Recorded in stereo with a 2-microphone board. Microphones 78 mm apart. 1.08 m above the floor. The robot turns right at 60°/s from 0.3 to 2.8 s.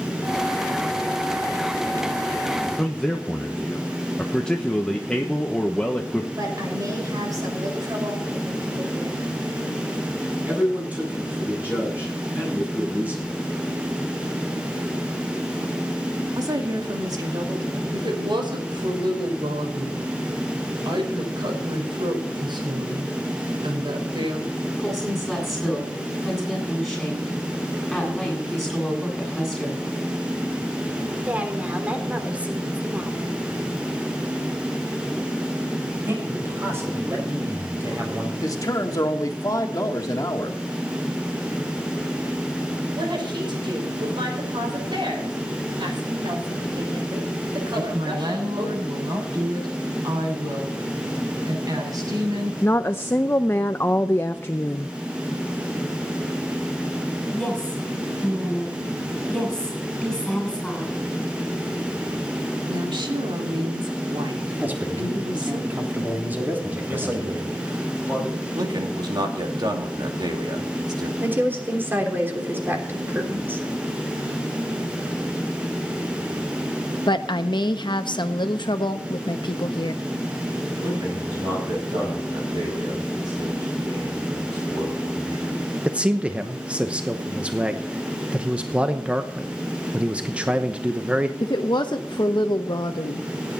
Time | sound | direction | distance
2.8 | a man speaking | 10° left (ahead or behind) | 1.1 m
6.4 | a woman speaking | 50° right (ahead or behind) | 5.5 m
10.4 | a man speaking | 20° right (ahead or behind) | 8.5 m
16.4 | a woman speaking | 55° right (ahead or behind) | 2.5 m
17.9 | a woman speaking | 80° right | 4.5 m
24.8 | a woman speaking | centre (ahead or behind) | 8.5 m
31.2 | a woman speaking | 20° right (ahead or behind) | 2.5 m
36.1 | a man speaking | 30° right (ahead or behind) | 6.5 m
38.4 | a man speaking | 50° left (ahead or behind) | 1.9 m
43.0 | a woman speaking | 80° right | 5.5 m
47.7 | a woman speaking | 55° right (ahead or behind) | 7 m
52.6 | a woman speaking | 30° left (ahead or behind) | 0.6 m
57.3 | a woman speaking | 5° left (ahead or behind) | 8.5 m
62.7 | a woman speaking | 85° right | 2.5 m
64.6 | a man speaking | 25° right (ahead or behind) | 3 m
66.9 | a man speaking | 25° right (ahead or behind) | 5 m
68.5 | a man speaking | 65° right (ahead or behind) | 2.5 m
71.2 | a woman speaking | 25° right (ahead or behind) | 3 m
77.1 | a woman speaking | 75° left (ahead or behind) | 1.0 m
80.8 | a man speaking | 55° right (ahead or behind) | 8.5 m
85.8 | a man speaking | 15° right (ahead or behind) | 0.9 m
91.4 | a woman speaking | 70° left (ahead or behind) | 0.9 m